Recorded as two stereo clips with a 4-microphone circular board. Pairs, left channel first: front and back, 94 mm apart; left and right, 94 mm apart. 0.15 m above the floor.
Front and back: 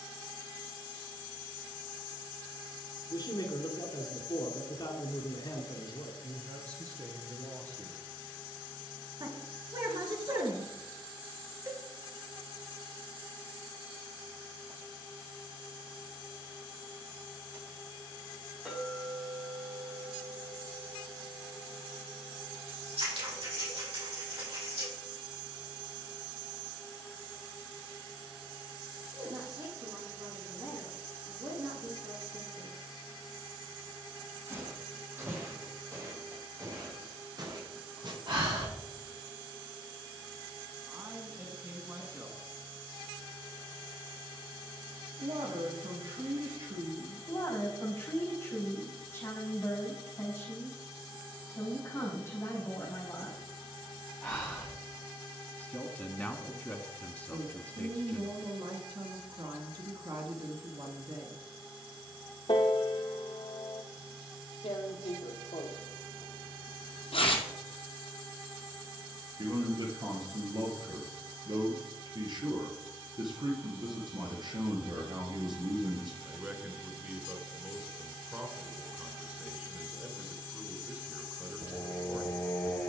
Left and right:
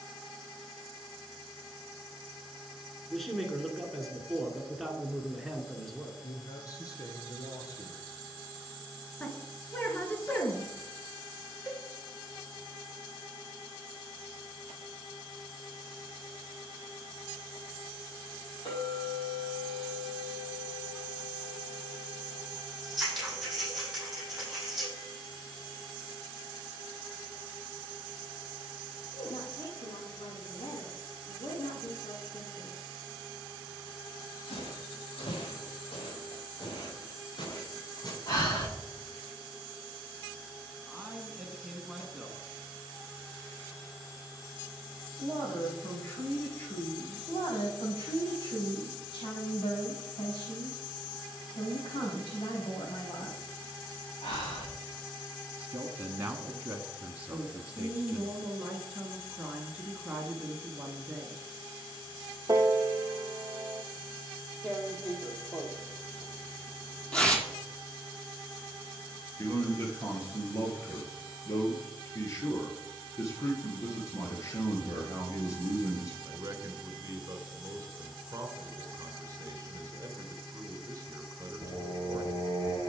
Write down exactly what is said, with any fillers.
The shoemaker looked up as before, but without removing a hand from his work. He has sustained a lawsuit. But where has it been? It would not take too long to write him a letter. It would not be so expensive. I've educated myself. Flutter from tree to tree. Flutter from tree to tree, chattering bird, says she, till you come to my door, my love. Skelton now addressed himself to States General. There's a normal lifetime of crime to be crowded into one day. Karen Paper, quote. He learned that Constance loved her, though, to be sure, his frequent visits might have shown her how he was losing his faith. I reckon it would be about the most unprofitable conversation as ever the crew of this here cutter took part in.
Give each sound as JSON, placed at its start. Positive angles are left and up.
{"t": 3.1, "sound": "a man speaking", "azimuth_deg": 0, "distance_m": 2.0}
{"t": 6.2, "sound": "a man speaking", "azimuth_deg": 135, "distance_m": 2.0}
{"t": 9.2, "sound": "a woman speaking", "azimuth_deg": 155, "distance_m": 2.5}
{"t": 11.7, "sound": "a cowbell", "azimuth_deg": 135, "distance_m": 2.5}
{"t": 18.6, "sound": "a clink", "azimuth_deg": 100, "distance_m": 5.0}
{"t": 22.8, "sound": "scissors", "azimuth_deg": 180, "distance_m": 6.0}
{"t": 29.1, "sound": "a woman speaking", "azimuth_deg": 130, "distance_m": 7.0}
{"t": 34.5, "sound": "footsteps", "azimuth_deg": 110, "distance_m": 5.0}
{"t": 38.3, "sound": "breathing", "azimuth_deg": 140, "distance_m": 6.5}
{"t": 40.9, "sound": "a man speaking", "azimuth_deg": -175, "distance_m": 1.7}
{"t": 45.2, "sound": "a woman speaking", "azimuth_deg": 160, "distance_m": 7.0}
{"t": 47.3, "sound": "a woman speaking", "azimuth_deg": 65, "distance_m": 6.0}
{"t": 54.2, "sound": "breathing", "azimuth_deg": 80, "distance_m": 7.0}
{"t": 55.6, "sound": "a man speaking", "azimuth_deg": -55, "distance_m": 1.1}
{"t": 57.3, "sound": "a woman speaking", "azimuth_deg": -170, "distance_m": 1.9}
{"t": 62.5, "sound": "a piano", "azimuth_deg": -30, "distance_m": 1.0}
{"t": 64.6, "sound": "tearing paper", "azimuth_deg": 10, "distance_m": 2.0}
{"t": 69.4, "sound": "a man speaking", "azimuth_deg": 145, "distance_m": 3.0}
{"t": 76.2, "sound": "a man speaking", "azimuth_deg": -115, "distance_m": 1.5}
{"t": 81.6, "sound": "singing", "azimuth_deg": 75, "distance_m": 3.0}